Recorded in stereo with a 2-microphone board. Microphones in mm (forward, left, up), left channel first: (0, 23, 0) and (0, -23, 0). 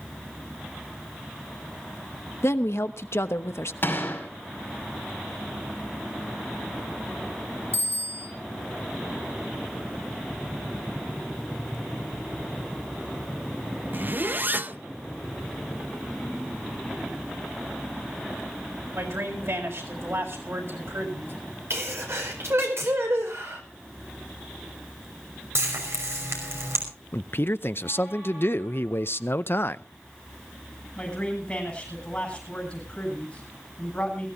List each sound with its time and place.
2.4 s a woman speaking: 70° left (ahead or behind), 1.1 m
3.8 s a gunshot: 50° left (ahead or behind), 5.5 m
7.7 s a bicycle bell: 80° right, 9 m
13.9 s a zipper: 45° right (ahead or behind), 0.5 m
18.9 s a man speaking: 75° right (ahead or behind), 6 m
21.7 s a sneeze: 70° right (ahead or behind), 5 m
25.6 s frying: 70° right (ahead or behind), 5.5 m
27.1 s a man speaking: 55° left (ahead or behind), 0.7 m
31.0 s a man speaking: 25° left (ahead or behind), 7.5 m